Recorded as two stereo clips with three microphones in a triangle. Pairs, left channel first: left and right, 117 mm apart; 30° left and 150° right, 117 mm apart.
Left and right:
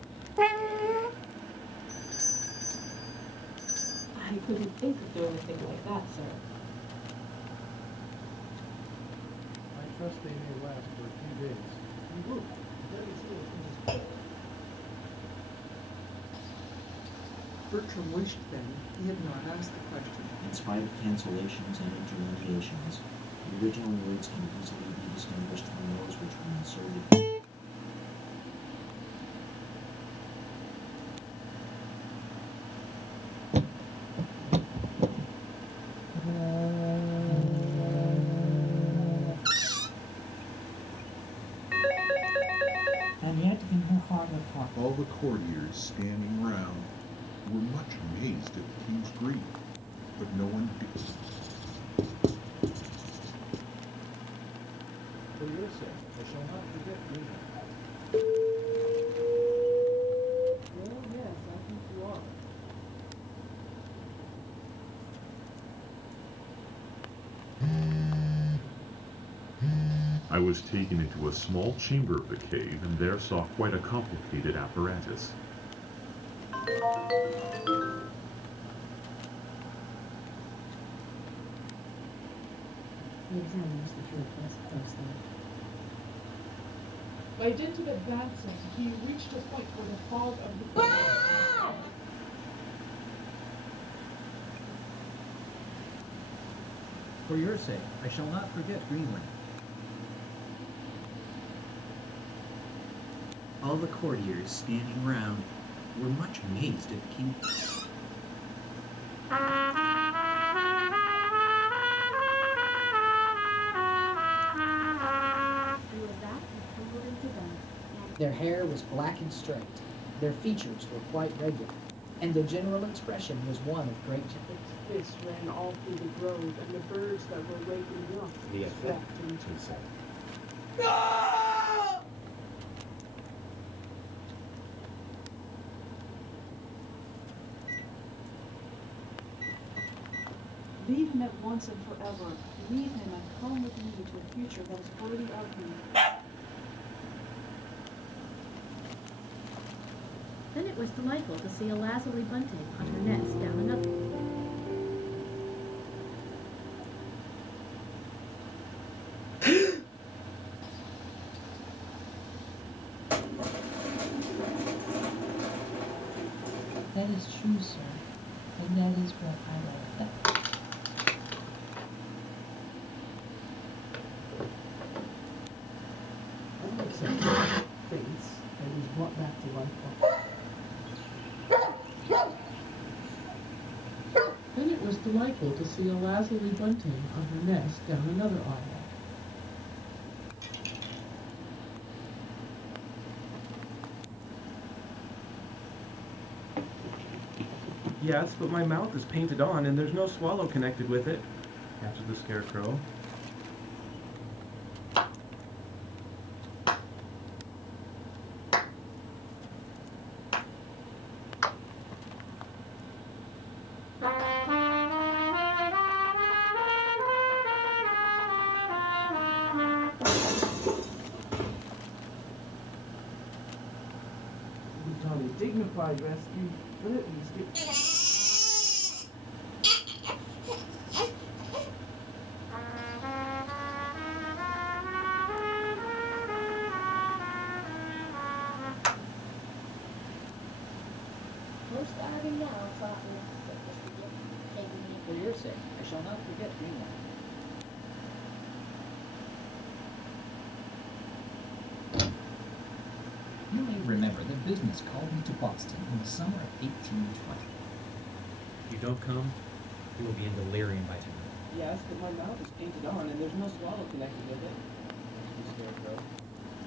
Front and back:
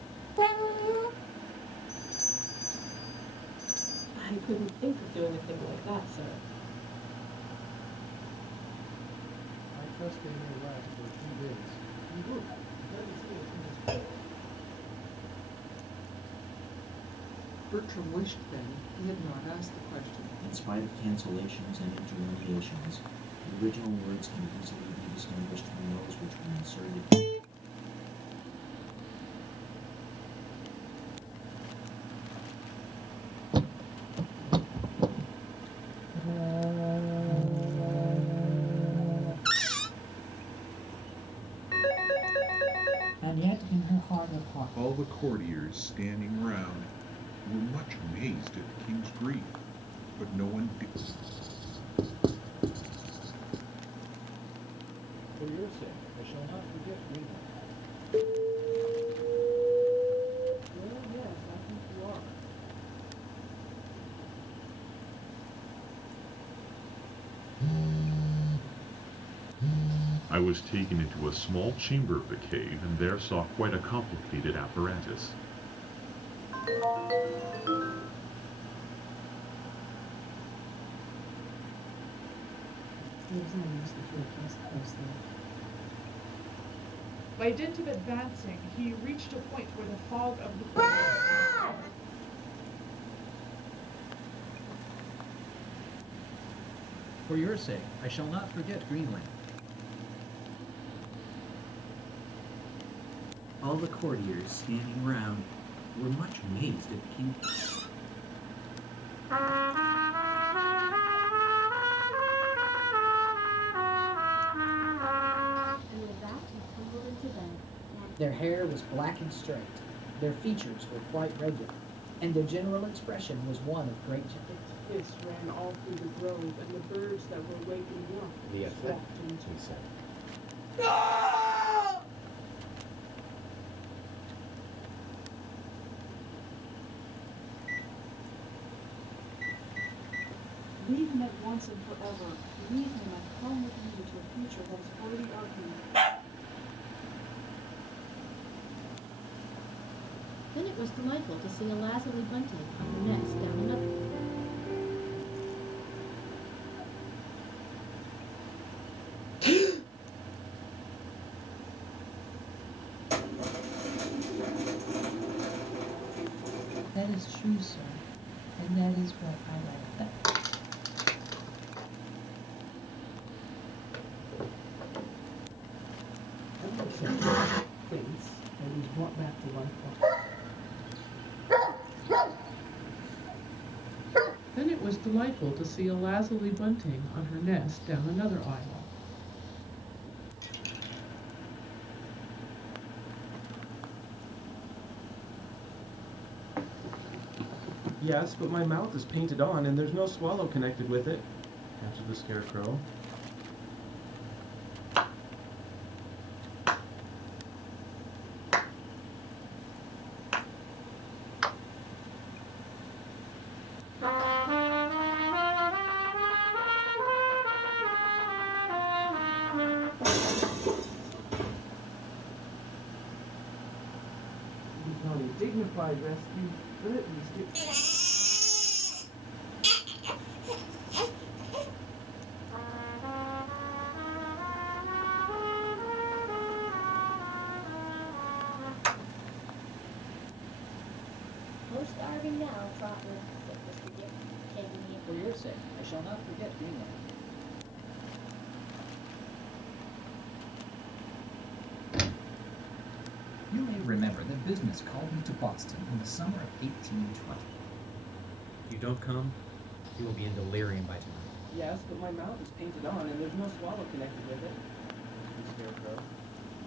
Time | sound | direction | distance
0.4 | a cat meowing | 10° right | 0.7 m
1.9 | a doorbell | 175° left | 3 m
4.2 | a woman speaking | 165° right | 4 m
9.7 | a man speaking | 35° left | 1.2 m
12.1 | a man speaking | 150° right | 2 m
13.9 | a clunk | 145° left | 2 m
17.7 | a woman speaking | 55° left | 1.9 m
20.4 | a man speaking | 175° right | 3.5 m
27.1 | a guitar | 160° right | 0.6 m
33.5 | a thud | 100° right | 0.5 m
36.1 | singing | 140° left | 0.5 m
39.5 | a cupboard door | 55° right | 0.5 m
41.7 | a phone ringing | 15° right | 1.1 m
43.2 | a man speaking | 60° left | 1.9 m
44.8 | a man speaking | 130° left | 1.7 m
51.0 | writing | 105° right | 0.7 m
55.4 | a man speaking | 145° right | 2 m
58.1 | an alarm | 140° left | 1.5 m
60.7 | a woman speaking | 150° right | 2.5 m
67.6 | a phone buzzing | 5° left | 0.7 m
70.3 | a man speaking | 90° right | 1.1 m
76.5 | a ringtone | 160° right | 1.0 m
83.3 | a woman speaking | 160° left | 2.5 m
87.4 | a woman speaking | 65° right | 2.5 m
90.8 | a scream | 90° left | 1.9 m
97.3 | a man speaking | 115° left | 1.2 m
103.6 | a man speaking | 10° right | 1.7 m
107.4 | a cupboard door | 150° right | 3 m
109.3 | a trumpet | 155° right | 0.8 m
115.9 | a woman speaking | 155° right | 1.6 m
118.2 | a man speaking | 175° right | 3 m
124.5 | a woman speaking | 160° right | 4 m
128.5 | a man speaking | 110° right | 3 m
130.8 | a scream | 150° left | 2.5 m
137.6 | a microwave | 115° left | 1.6 m
140.8 | a woman speaking | 170° right | 3.5 m
145.9 | a dog barking | 120° right | 2 m
150.6 | a woman speaking | 25° left | 1.5 m
152.8 | a piano | 75° right | 1.8 m
159.4 | a gasp | 25° left | 1.1 m
163.1 | keys jangling | 165° right | 3 m
166.9 | a woman speaking | 70° left | 1.9 m
170.2 | a crack | 35° left | 1.1 m
173.9 | a toilet flushing | 20° right | 1.3 m
176.6 | a man speaking | 160° right | 4 m
180.0 | a dog barking | 105° right | 0.9 m
184.6 | a woman speaking | 60° right | 2 m
190.4 | a dropped coin | 30° right | 1.4 m
196.6 | running footsteps | 85° right | 1.6 m
198.0 | a man speaking | 150° right | 1.4 m
205.0 | a clap | 130° left | 3 m
211.4 | a clap | 130° left | 1.0 m
214.0 | a trumpet | 120° right | 2 m
220.0 | breaking glass | 160° right | 3.5 m
224.8 | a woman speaking | 150° left | 2.5 m
227.6 | a baby crying | 135° right | 2.5 m
232.5 | a trumpet | 170° right | 1.9 m
238.8 | a clap | 175° right | 3 m
241.7 | a woman speaking | 130° right | 2.5 m
245.1 | a man speaking | 150° left | 3 m
251.9 | a door slam | 70° right | 1.7 m
253.5 | a man speaking | 70° left | 2 m
258.6 | a man speaking | 35° right | 1.6 m
261.5 | a man speaking | 90° right | 2.5 m